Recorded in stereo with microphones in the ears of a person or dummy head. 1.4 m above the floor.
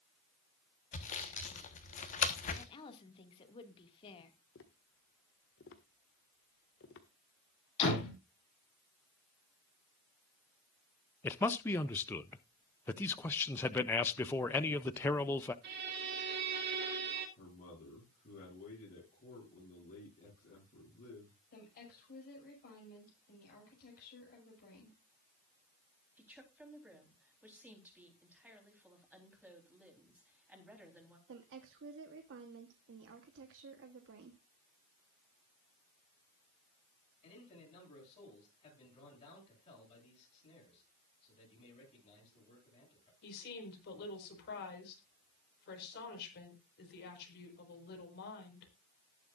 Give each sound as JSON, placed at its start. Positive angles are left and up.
{"t": 0.9, "sound": "sawing", "side_deg": 40, "distance_m": 1.3}
{"t": 2.6, "sound": "a woman speaking", "side_deg": 25, "distance_m": 2.0}
{"t": 4.5, "sound": "tapping", "side_deg": 45, "distance_m": 1.4}
{"t": 7.8, "sound": "a door slam", "side_deg": 35, "distance_m": 9.5}
{"t": 11.2, "sound": "a man speaking", "side_deg": 10, "distance_m": 0.6}
{"t": 15.6, "sound": "a violin", "side_deg": -55, "distance_m": 2.5}
{"t": 17.4, "sound": "a man speaking", "side_deg": 40, "distance_m": 10.0}
{"t": 21.5, "sound": "a woman speaking", "side_deg": 50, "distance_m": 6.0}
{"t": 26.2, "sound": "a woman speaking", "side_deg": -10, "distance_m": 3.5}
{"t": 31.3, "sound": "a woman speaking", "side_deg": -60, "distance_m": 1.2}
{"t": 37.2, "sound": "a man speaking", "side_deg": 35, "distance_m": 9.0}
{"t": 43.2, "sound": "a woman speaking", "side_deg": 60, "distance_m": 4.5}